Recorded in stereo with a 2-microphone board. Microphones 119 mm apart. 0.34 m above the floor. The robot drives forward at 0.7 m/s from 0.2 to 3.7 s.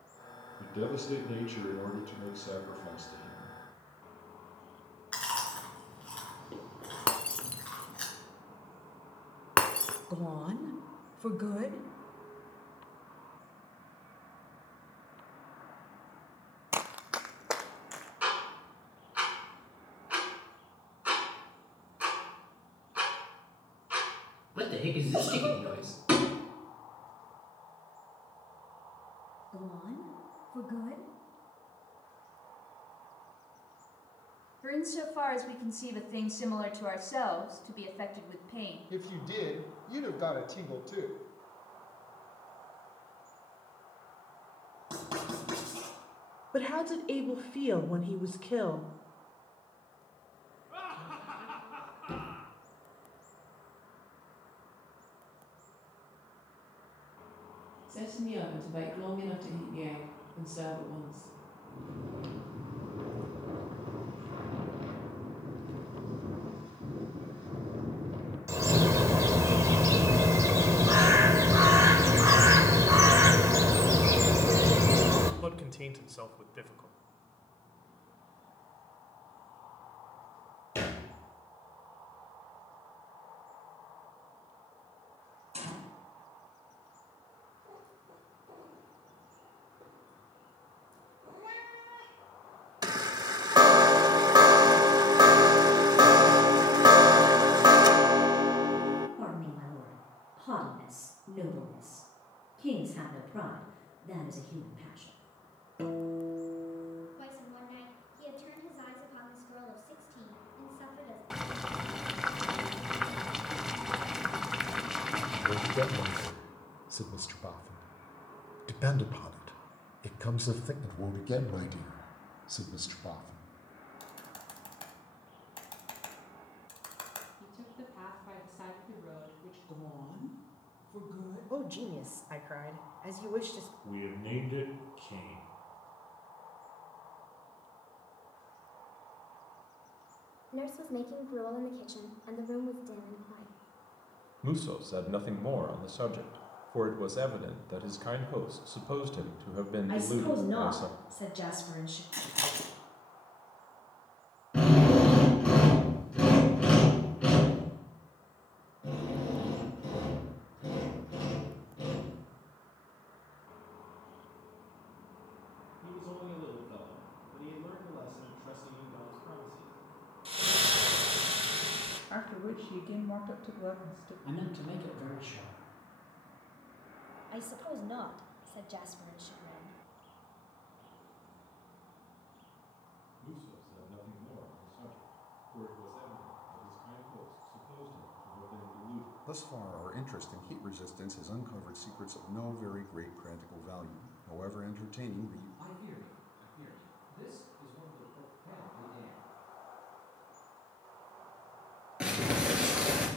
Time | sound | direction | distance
0.6 | a man speaking | 70° left (ahead or behind) | 4 m
5.1 | chewing | 10° left (ahead or behind) | 4.5 m
7.1 | breaking glass | 10° left (ahead or behind) | 0.9 m
10.1 | a woman speaking | 10° right (ahead or behind) | 1.2 m
16.7 | running footsteps | 20° right (ahead or behind) | 0.6 m
18.2 | ticking | 10° right (ahead or behind) | 4.5 m
25.1 | a giggle | 20° right (ahead or behind) | 3.5 m
29.5 | a woman speaking | 35° left (ahead or behind) | 4 m
34.6 | a woman speaking | 25° left (ahead or behind) | 2.0 m
38.9 | a woman speaking | 35° left (ahead or behind) | 1.6 m
44.9 | writing | 40° right (ahead or behind) | 8.5 m
46.5 | a woman speaking | 10° left (ahead or behind) | 0.9 m
50.7 | laughter | 10° left (ahead or behind) | 2.5 m
52.1 | a thud | 45° left (ahead or behind) | 3.5 m
57.9 | a woman speaking | 10° left (ahead or behind) | 7 m
61.7 | snoring | 45° right (ahead or behind) | 3.5 m
68.5 | a bird | 25° right (ahead or behind) | 0.6 m
75.4 | a man speaking | 5° right (ahead or behind) | 1.2 m
80.8 | a thud | 20° left (ahead or behind) | 4 m
85.5 | a gunshot | 65° right (ahead or behind) | 2.5 m
87.7 | a cat meowing | 40° right (ahead or behind) | 6.5 m
92.8 | a chime | 35° right (ahead or behind) | 0.8 m
99.2 | a woman speaking | centre (ahead or behind) | 5.5 m
105.8 | a guitar | 15° right (ahead or behind) | 3 m
107.2 | a woman speaking | 75° left (ahead or behind) | 4.5 m
111.3 | boiling | 5° right (ahead or behind) | 0.6 m
115.3 | a man speaking | 20° left (ahead or behind) | 0.9 m
120.8 | a man speaking | 40° left (ahead or behind) | 1.4 m
124.0 | typing on a keyboard | 50° left (ahead or behind) | 1.9 m
127.4 | a woman speaking | centre (ahead or behind) | 2.5 m
129.7 | a woman speaking | 45° left (ahead or behind) | 7.5 m
131.5 | a man speaking | 20° right (ahead or behind) | 0.9 m
133.8 | a man speaking | 55° left (ahead or behind) | 4.5 m
140.5 | a woman speaking | 35° left (ahead or behind) | 1.7 m
144.4 | a man speaking | 35° right (ahead or behind) | 1.1 m
149.9 | a woman speaking | 40° left (ahead or behind) | 4.5 m
152.1 | scissors | 20° right (ahead or behind) | 1.6 m
154.5 | a drill | 10° left (ahead or behind) | 4.5 m
158.8 | a drill | 35° left (ahead or behind) | 6.5 m
165.8 | a man speaking | 50° left (ahead or behind) | 3 m
170.2 | a splash | 55° right (ahead or behind) | 1.6 m
172.1 | a woman speaking | 45° left (ahead or behind) | 1.4 m
174.2 | a man speaking | 60° left (ahead or behind) | 7 m
177.3 | a woman speaking | 45° right (ahead or behind) | 1.6 m
183.2 | a man speaking | 80° left | 8 m
189.3 | a man speaking | 20° left (ahead or behind) | 1.1 m
195.6 | a man speaking | 40° right (ahead or behind) | 7.5 m
202.0 | crumpling | 10° right (ahead or behind) | 3.5 m